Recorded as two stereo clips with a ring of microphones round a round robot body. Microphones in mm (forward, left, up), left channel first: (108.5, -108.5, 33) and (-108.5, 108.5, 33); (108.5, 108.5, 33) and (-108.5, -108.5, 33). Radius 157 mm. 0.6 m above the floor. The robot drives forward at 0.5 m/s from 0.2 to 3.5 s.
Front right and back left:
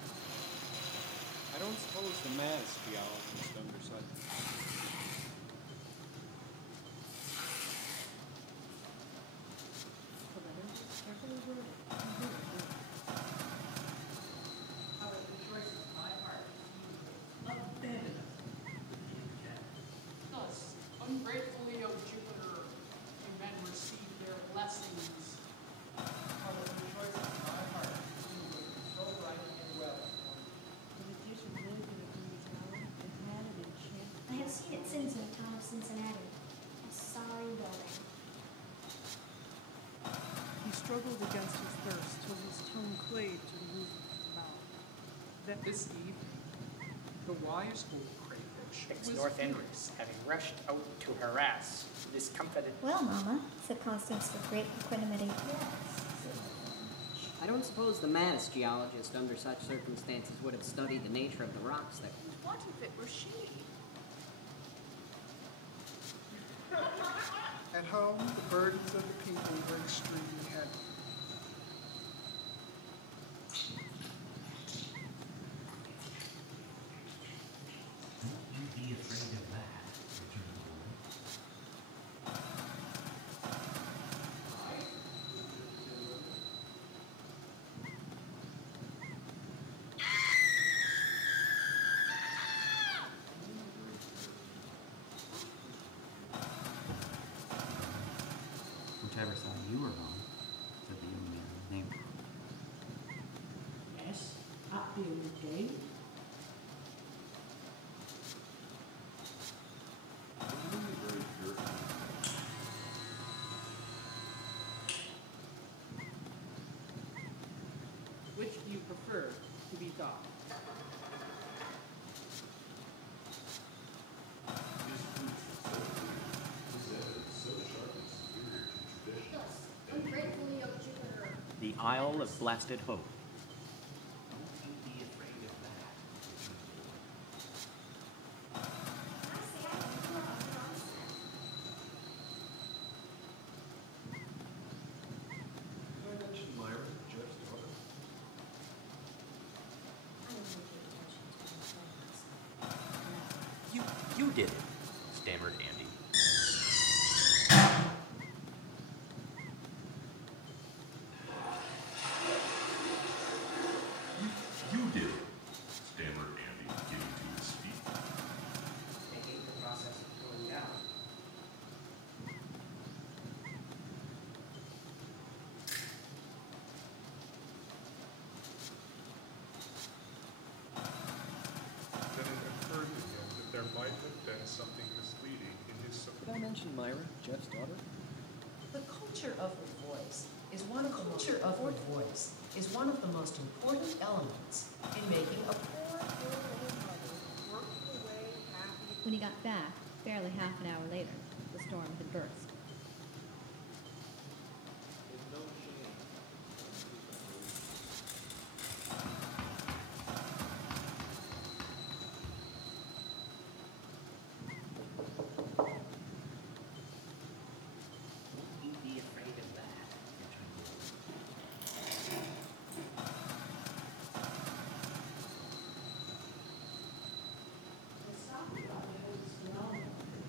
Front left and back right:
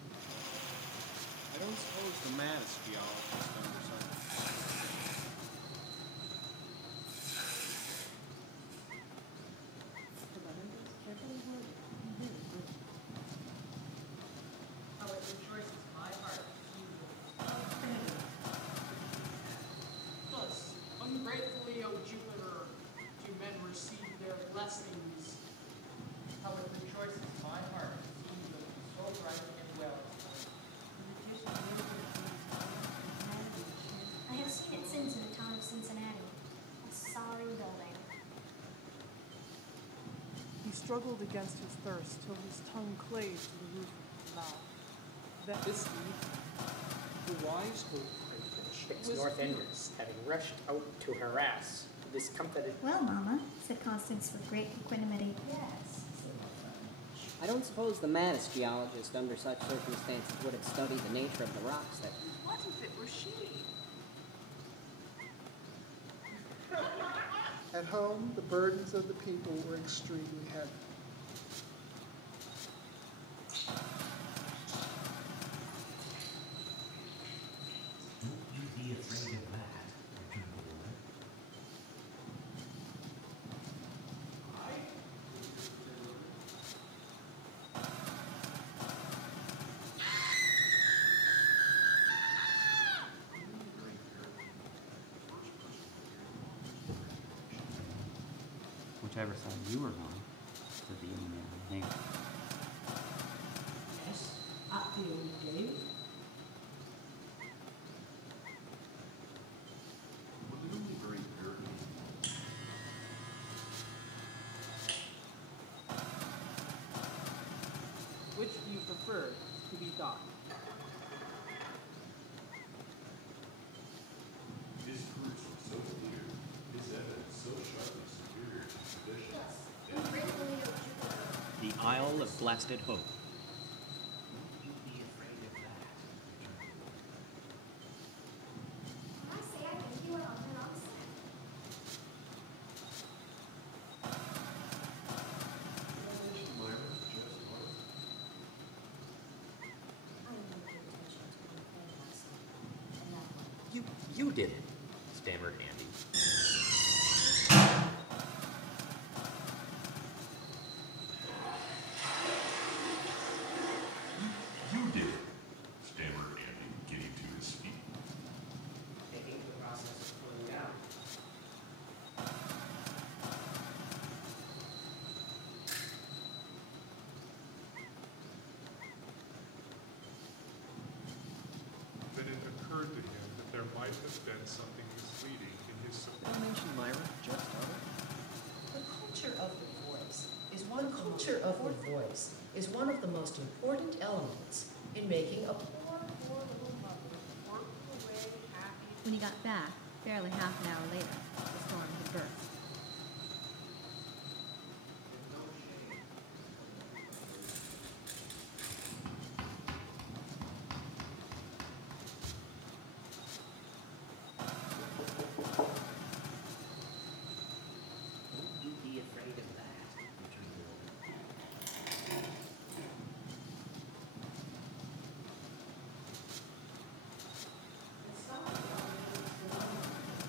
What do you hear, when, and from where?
1.5 s a man speaking: 140° right, 0.9 m; by 4.0 s 170° right, 1.5 m
4.1 s tearing paper: 75° right, 4 m
10.3 s a woman speaking: 150° left, 1.5 m
15.0 s a woman speaking: 80° right, 8 m
17.4 s a man speaking: 110° right, 7.5 m
20.3 s a woman speaking: 135° left, 5 m
26.4 s a woman speaking: 115° right, 3.5 m
31.0 s a woman speaking: 165° right, 1.4 m
34.3 s a woman speaking: 155° right, 4 m
40.6 s a woman speaking: 60° right, 0.6 m
45.6 s a woman speaking: 160° left, 1.5 m
48.9 s a man speaking: 150° left, 1.6 m
52.8 s a woman speaking: 80° left, 1.0 m
55.4 s a man speaking: 155° right, 3.5 m
57.4 s a man speaking: 65° right, 0.8 m
62.2 s a woman speaking: 90° left, 1.2 m
66.3 s laughter: 90° right, 1.0 m
67.7 s a woman speaking: 60° right, 1.0 m
73.5 s chewing: 105° right, 7.5 m
78.2 s a man speaking: 125° left, 6.5 m
84.4 s a man speaking: 110° right, 7 m
90.0 s a scream: 60° right, 2.0 m
93.2 s a man speaking: 150° right, 4.5 m
96.9 s footsteps: 150° left, 1.9 m; by 98.2 s 170° left, 3 m
99.0 s a man speaking: 50° right, 1.3 m
103.9 s a woman speaking: 160° right, 7 m
110.5 s a man speaking: 155° right, 6 m
112.2 s a buzzer: 75° right, 5 m
118.4 s a man speaking: 160° left, 1.1 m
120.5 s dishes clattering: 130° right, 10 m
124.8 s a man speaking: 105° right, 8.5 m
129.3 s a woman speaking: 160° left, 9 m
131.6 s a man speaking: 120° right, 0.7 m
134.3 s a man speaking: 175° left, 6.5 m
139.2 s a woman speaking: 100° right, 8 m
146.0 s a man speaking: 165° left, 6 m
150.2 s a woman speaking: 95° right, 3 m
153.7 s a man speaking: 125° left, 1.2 m
156.1 s a door slam: 65° right, 3.5 m
161.1 s a toilet flushing: 80° right, 7.5 m
164.2 s a man speaking: 175° right, 4.5 m
169.1 s a man speaking: 105° right, 10 m
175.7 s chewing: 125° right, 9.5 m
182.1 s a man speaking: 175° right, 2.5 m
186.2 s a man speaking: 110° right, 0.8 m
188.7 s a woman speaking: 135° right, 3.5 m
190.8 s a woman speaking: 80° right, 2.5 m
195.7 s a woman speaking: 125° right, 3 m
199.1 s a woman speaking: 165° right, 0.7 m
205.1 s a man speaking: 115° right, 2.5 m
207.1 s crumpling: 80° right, 4 m
209.1 s hammering: 130° right, 4.5 m
214.8 s knocking: 100° left, 1.3 m
218.3 s a man speaking: 155° left, 9.5 m
221.1 s dripping: 150° right, 6 m
228.0 s a woman speaking: 100° right, 9.5 m